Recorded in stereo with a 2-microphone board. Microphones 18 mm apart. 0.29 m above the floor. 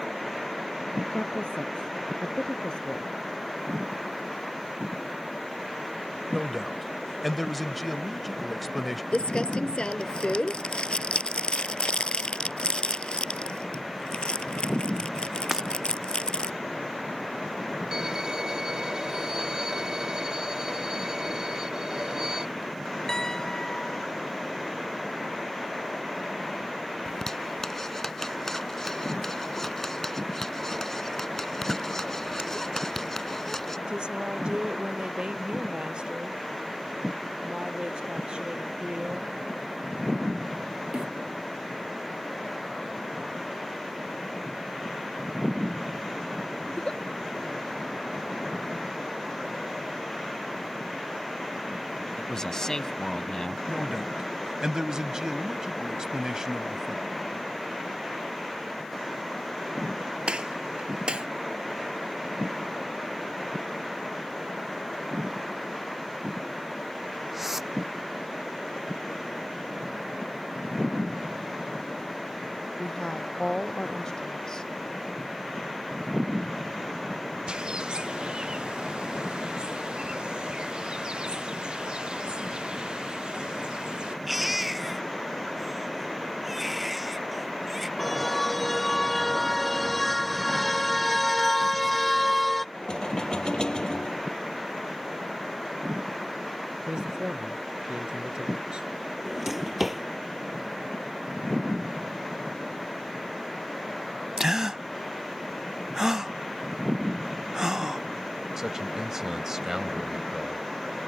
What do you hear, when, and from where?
1.1 s a woman speaking: 75° left (ahead or behind)
6.3 s a man speaking: 5° left (ahead or behind)
9.1 s crumpling: 80° left
15.5 s breaking glass: 15° right (ahead or behind)
17.9 s a violin: 40° right (ahead or behind)
23.1 s a piano: 45° left (ahead or behind)
27.1 s a zipper: 20° left (ahead or behind)
33.9 s a woman speaking: 75° right (ahead or behind)
40.9 s a snare drum: 75° right (ahead or behind)
46.7 s a giggle: 55° left (ahead or behind)
52.2 s a man speaking: 35° left (ahead or behind)
53.7 s a man speaking: 40° right (ahead or behind)
60.3 s a gunshot: 75° right (ahead or behind)
67.3 s a whoosh: 15° right (ahead or behind)
72.8 s a woman speaking: 40° left (ahead or behind)
77.5 s a bird: 65° right (ahead or behind)
84.3 s a baby crying: 15° right (ahead or behind)
88.0 s a car horn: 10° left (ahead or behind)
92.8 s knocking: 55° left (ahead or behind)
96.9 s a man speaking: 60° right (ahead or behind)
99.2 s a drawer: 15° right (ahead or behind)
104.4 s a gasp: 40° right (ahead or behind)
108.6 s a man speaking: 35° right (ahead or behind)